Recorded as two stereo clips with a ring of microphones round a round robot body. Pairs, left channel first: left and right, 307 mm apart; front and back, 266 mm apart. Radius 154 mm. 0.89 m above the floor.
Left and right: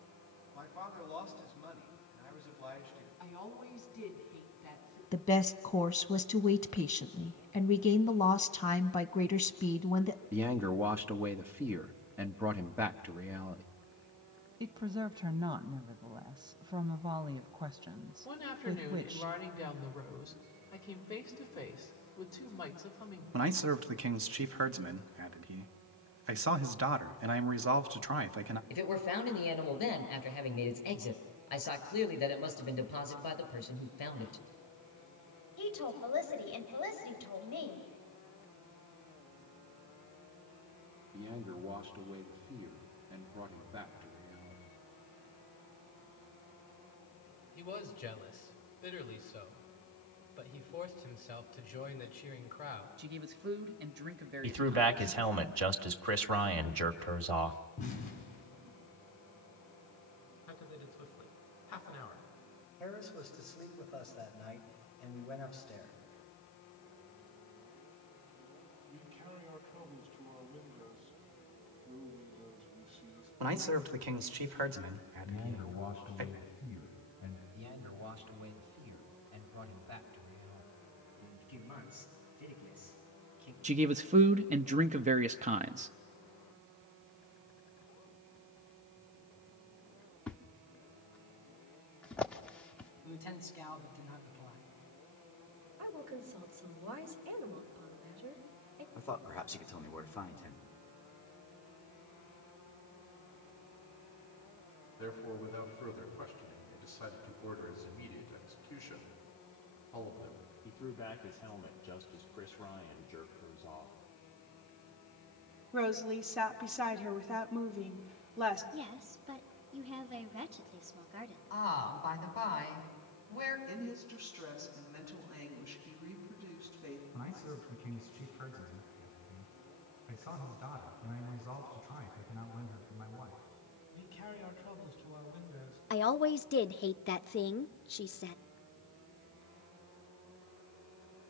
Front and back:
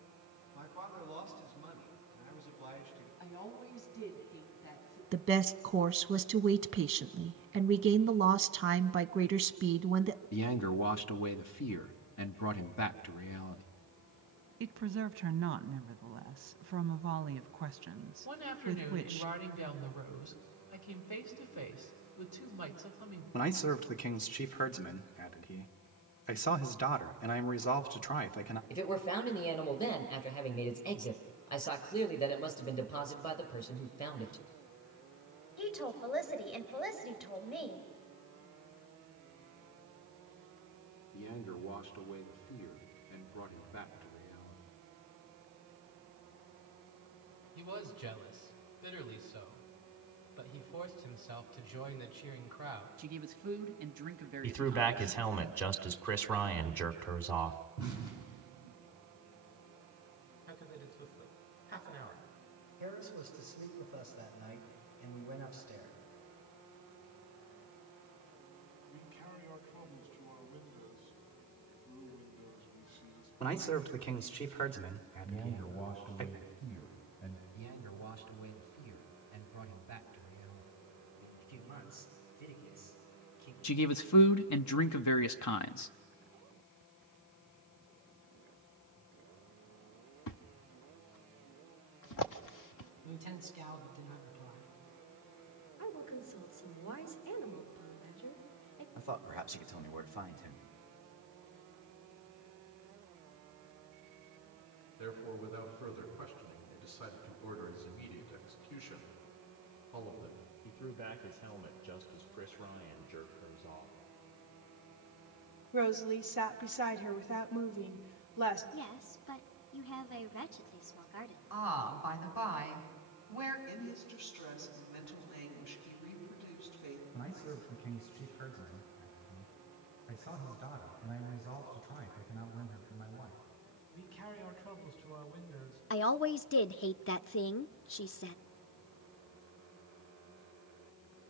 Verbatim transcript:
The best course was to wait patiently and regain the lost time by greater speed when the... The anger washed away the fear and brought him back to reality. It preserved her not, nevertheless, from a volley of questions. One afternoon, which... in riding down the road, I came face to face with two mites of hummingbirds. When I served the king's chief herdsman, added he, I saw his daughter, and I am resolved to try if I cannot... If it were found in the animal then, after having made its exit, I saw clearly that it must have been deposited by the person who found it. He told Felicity, and Felicity told me. The anger washed away the fear and brought him back to reality. He was jealous, bitterly so, but he forced himself to join the cheering crowd. She gave us food and drink of various... He threw back his helmet just as Chris Ryan jerked hers off. Calculated swiftly. Half an hour. Harris was to sleep with us that night, and we went upstairs. We carry our troubles to our windows. Through windows we see... When I served the king's chief herdsman, added he, anger washed away the fear, and the anger washed away the fear, and brought him back to reality. In a few months, Vitigius, king... She gave us food and drink of various kinds. The lieutenant scowled but did not reply. I will consult some wise animal upon the matter. I, I thought perhaps you could tell me where to find him. Therefore, without further questioning, they decided to order his immediate execution. All of them. He threw back his helmet just as Chris Ryan jerked hers off. Rosalie sat beside her without moving, lest... Yes, but you have a wretchedly small garden. Ah, by the by, where... In his distress and mental anguish, he reproduced Faith. When I served the king's chief herdsman, I saw his daughter, and I am resolved to try if I cannot win her for my wife. We carry our troubles to our windows. I always did hate that thing, she said.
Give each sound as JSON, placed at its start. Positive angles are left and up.
{"t": 0.5, "sound": "a man speaking", "azimuth_deg": 5, "distance_m": 7.5}
{"t": 3.2, "sound": "a woman speaking", "azimuth_deg": 50, "distance_m": 5.5}
{"t": 5.1, "sound": "a woman speaking", "azimuth_deg": 155, "distance_m": 0.9}
{"t": 10.3, "sound": "a man speaking", "azimuth_deg": -10, "distance_m": 1.2}
{"t": 14.6, "sound": "a woman speaking", "azimuth_deg": -160, "distance_m": 0.8}
{"t": 18.2, "sound": "a woman speaking", "azimuth_deg": 10, "distance_m": 3.0}
{"t": 23.3, "sound": "a man speaking", "azimuth_deg": -55, "distance_m": 1.2}
{"t": 28.7, "sound": "a man speaking", "azimuth_deg": 60, "distance_m": 4.5}
{"t": 35.6, "sound": "a woman speaking", "azimuth_deg": 45, "distance_m": 3.5}
{"t": 41.1, "sound": "a man speaking", "azimuth_deg": -15, "distance_m": 2.5}
{"t": 47.5, "sound": "a man speaking", "azimuth_deg": 25, "distance_m": 4.0}
{"t": 53.0, "sound": "a man speaking", "azimuth_deg": -130, "distance_m": 1.2}
{"t": 54.4, "sound": "a man speaking", "azimuth_deg": -85, "distance_m": 1.6}
{"t": 57.8, "sound": "an explosion", "azimuth_deg": 20, "distance_m": 5.0}
{"t": 60.5, "sound": "a man speaking", "azimuth_deg": 55, "distance_m": 5.0}
{"t": 62.8, "sound": "a man speaking", "azimuth_deg": 0, "distance_m": 4.0}
{"t": 68.9, "sound": "a man speaking", "azimuth_deg": -15, "distance_m": 5.5}
{"t": 73.4, "sound": "a man speaking", "azimuth_deg": -70, "distance_m": 1.8}
{"t": 75.2, "sound": "a man speaking", "azimuth_deg": 40, "distance_m": 6.5}
{"t": 77.5, "sound": "a man speaking", "azimuth_deg": -50, "distance_m": 3.5}
{"t": 81.2, "sound": "a man speaking", "azimuth_deg": -5, "distance_m": 7.0}
{"t": 83.6, "sound": "a man speaking", "azimuth_deg": -25, "distance_m": 0.5}
{"t": 90.3, "sound": "a thud", "azimuth_deg": 5, "distance_m": 0.8}
{"t": 93.0, "sound": "a man speaking", "azimuth_deg": 5, "distance_m": 5.0}
{"t": 95.8, "sound": "a woman speaking", "azimuth_deg": -50, "distance_m": 3.0}
{"t": 99.0, "sound": "a man speaking", "azimuth_deg": 5, "distance_m": 2.5}
{"t": 105.0, "sound": "a man speaking", "azimuth_deg": 10, "distance_m": 9.5}
{"t": 110.6, "sound": "a man speaking", "azimuth_deg": 10, "distance_m": 2.0}
{"t": 115.7, "sound": "a woman speaking", "azimuth_deg": 0, "distance_m": 2.5}
{"t": 118.7, "sound": "a woman speaking", "azimuth_deg": -20, "distance_m": 1.8}
{"t": 121.5, "sound": "a woman speaking", "azimuth_deg": 30, "distance_m": 5.5}
{"t": 123.7, "sound": "a woman speaking", "azimuth_deg": -10, "distance_m": 10.0}
{"t": 127.1, "sound": "a man speaking", "azimuth_deg": 50, "distance_m": 6.0}
{"t": 133.9, "sound": "a man speaking", "azimuth_deg": 40, "distance_m": 6.5}
{"t": 135.9, "sound": "a woman speaking", "azimuth_deg": 35, "distance_m": 0.6}